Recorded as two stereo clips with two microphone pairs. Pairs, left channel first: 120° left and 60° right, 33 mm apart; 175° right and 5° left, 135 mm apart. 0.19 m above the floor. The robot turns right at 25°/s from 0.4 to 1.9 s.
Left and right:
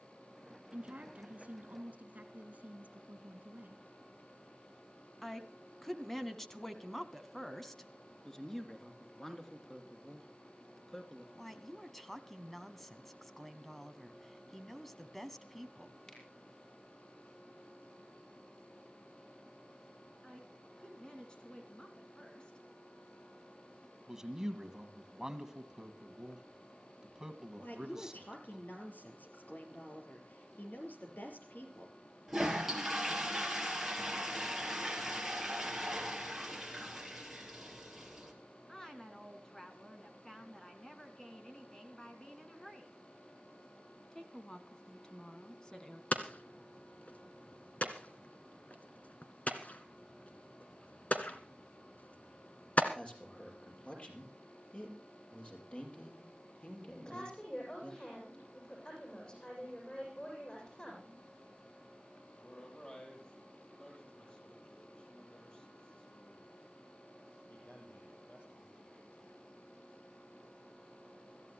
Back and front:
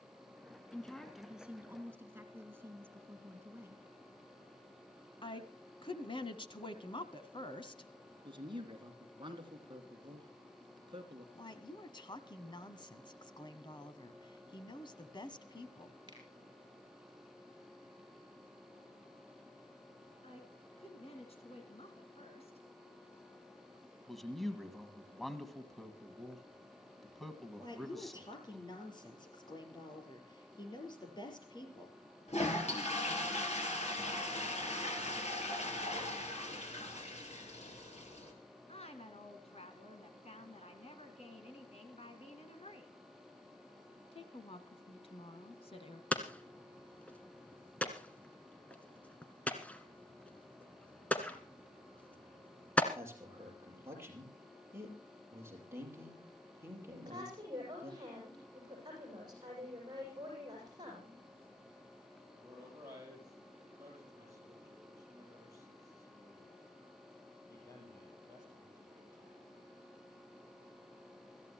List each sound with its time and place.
0.7 s a woman speaking: 95° right, 2 m; by 3.8 s 65° right, 2 m
5.2 s a woman speaking: 170° right, 1.4 m
8.2 s a man speaking: 50° left, 2.5 m
11.3 s a woman speaking: 165° right, 1.3 m
16.1 s a finger snap: 60° left, 4.5 m
20.2 s a woman speaking: 170° left, 2.0 m
24.1 s a man speaking: 85° right, 1.6 m
27.6 s a woman speaking: 130° left, 4 m
32.3 s a toilet flushing: 145° right, 4 m
38.7 s a woman speaking: 175° right, 2.5 m
44.1 s a woman speaking: 175° left, 1.5 m
46.1 s hammering: 105° left, 1.7 m
53.0 s a man speaking: 75° left, 5.5 m
56.9 s a woman speaking: 65° left, 8 m
62.4 s a man speaking: 70° left, 6 m
67.5 s a man speaking: 115° left, 7 m